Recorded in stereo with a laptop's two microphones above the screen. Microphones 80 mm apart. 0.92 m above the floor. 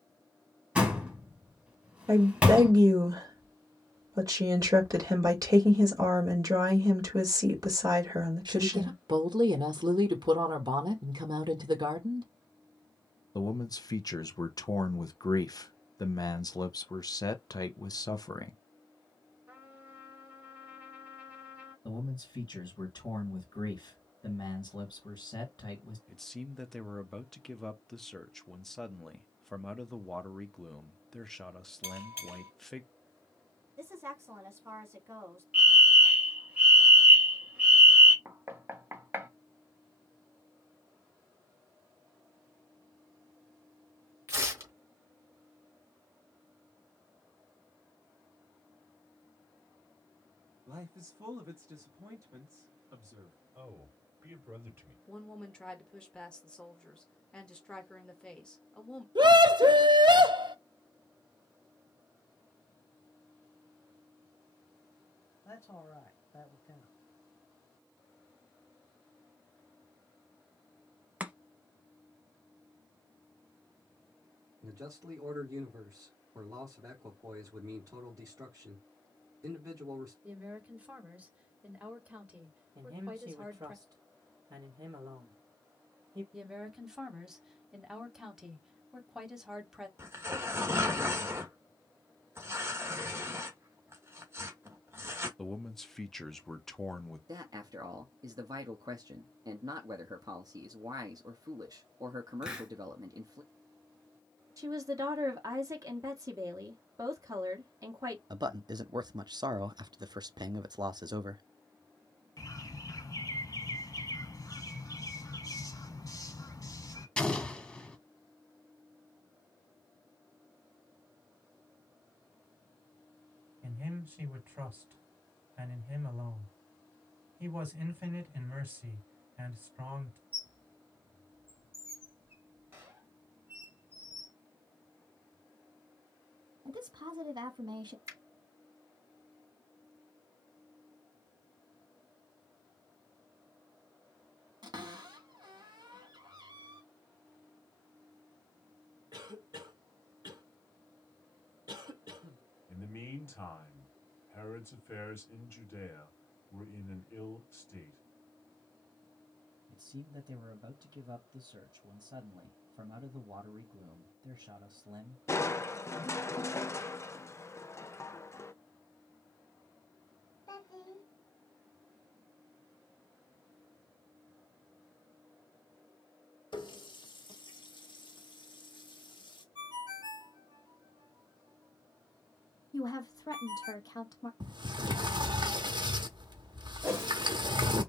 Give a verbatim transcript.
I beg you. But she interrupted him by taking his arm and drawing him to a seat beside her on the cushion. Should we get up boldly and ask Lily to put on her bonnet and come out into the garden? The woman's features were torn with grief. The man's lips were set tight with suffering. The woman's features were torn with grief. The man's lips were set tight with... It seemed that they were about to give up the search when suddenly, from out of the watery gloom, there shot a slim, white figure. This is excellent as far as it goes. Life is full of its disappointments. Observe. Oh, be a brother to me. One woman tried to push past the soldiers and to strike her in the face. A woman... That's all right. That will count. In a justly ordered universe, where loss of equipoise would mean total destruction, individual... Res- the American farmers in our county in were him quite as hard pressed. And in him alone. He- the American farmers in our county were quite as hard pressed. The woman's features were torn with... That, after all, is the vital question, and not whether her policy is wise or foolish, or her commercial development infli- She was the daughter of Isaac and Betsy Bailey, both colored, and quite... A button isn't worth much sorrow after the first pang of its loss is over. In him she would trust, and in him alone. He was infinite in mercy and strong. And this positive affirmation. In the meantime, Herod's affairs in Judea were in an ill state. It seemed that they were about to give up the search when suddenly, from out of the watery gloom, there shot a slim... Betty. You have threatened her, Count Mar...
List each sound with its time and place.
0.8 s a door slam: 15° right (ahead or behind), 2.5 m
2.1 s a woman speaking: 50° right (ahead or behind), 3 m
8.4 s a woman speaking: 65° right (ahead or behind), 0.9 m
13.3 s a man speaking: 50° left (ahead or behind), 0.7 m
19.5 s a trumpet: 25° right (ahead or behind), 2.5 m
21.9 s a man speaking: 65° left (ahead or behind), 1.9 m
26.1 s a man speaking: 5° left (ahead or behind), 0.7 m
31.8 s a bell: 30° right (ahead or behind), 3 m
33.8 s a woman speaking: 35° right (ahead or behind), 2.0 m
35.5 s a fire alarm: 15° right (ahead or behind), 2.5 m
38.2 s knocking: 25° right (ahead or behind), 1.1 m
44.3 s tearing paper: 35° right (ahead or behind), 2.5 m
50.7 s a man speaking: 35° right (ahead or behind), 1.9 m
53.5 s a man speaking: 30° right (ahead or behind), 3.5 m
55.1 s a woman speaking: 10° left (ahead or behind), 1.1 m
59.1 s a scream: 65° right (ahead or behind), 1.0 m
65.5 s a man speaking: 35° left (ahead or behind), 1.6 m
71.2 s chopping: 20° right (ahead or behind), 1.0 m
74.6 s a man speaking: 40° right (ahead or behind), 2.5 m
80.2 s a woman speaking: 20° right (ahead or behind), 2 m
82.8 s a man speaking: 50° right (ahead or behind), 2.5 m
86.3 s a woman speaking: 5° right (ahead or behind), 1.9 m
90.0 s tearing paper: 35° right (ahead or behind), 1.5 m
95.4 s a man speaking: 5° left (ahead or behind), 0.7 m
97.3 s a man speaking: 50° right (ahead or behind), 1.0 m
102.4 s a hiss: 10° right (ahead or behind), 2.5 m
104.6 s a woman speaking: 45° right (ahead or behind), 1.6 m
108.3 s a man speaking: 60° right (ahead or behind), 0.6 m
112.4 s a bird: 45° left (ahead or behind), 1.1 m
117.2 s an explosion: 10° left (ahead or behind), 1.3 m
123.6 s a man speaking: 30° right (ahead or behind), 3.5 m
130.3 s a squeak: 30° right (ahead or behind), 2.5 m
136.7 s a woman speaking: 65° right (ahead or behind), 1.4 m
138.1 s a finger snap: 35° right (ahead or behind), 3 m
144.6 s a cupboard door: 60° right (ahead or behind), 2 m
149.1 s a cough: 60° right (ahead or behind), 2.5 m
152.7 s a man speaking: 30° left (ahead or behind), 1.5 m
159.7 s a man speaking: 60° right (ahead or behind), 1.3 m
165.3 s crushing: 35° left (ahead or behind), 0.5 m
170.5 s a child speaking: 55° left (ahead or behind), 1.2 m
176.5 s a running tap: 80° left, 1.1 m
179.6 s a ringtone: 60° right (ahead or behind), 3.5 m
182.7 s a woman speaking: 50° left (ahead or behind), 0.9 m
184.4 s a sliding door: 70° right (ahead or behind), 0.7 m
186.8 s a whoosh: 30° right (ahead or behind), 1.5 m